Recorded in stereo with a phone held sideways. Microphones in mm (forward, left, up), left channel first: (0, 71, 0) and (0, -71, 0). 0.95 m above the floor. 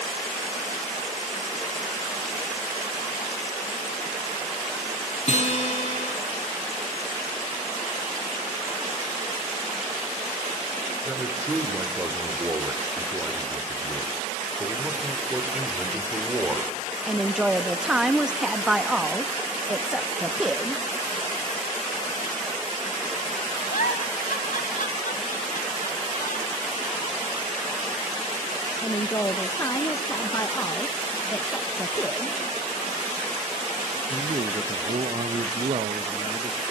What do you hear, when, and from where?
5.3 s a guitar: 50° left (ahead or behind), 6.5 m
11.1 s a man speaking: 15° right (ahead or behind), 3 m
17.1 s a woman speaking: 5° right (ahead or behind), 1.0 m
23.7 s a giggle: 80° left, 3.5 m
28.8 s a woman speaking: 25° left (ahead or behind), 0.8 m
34.1 s a man speaking: 50° right (ahead or behind), 0.9 m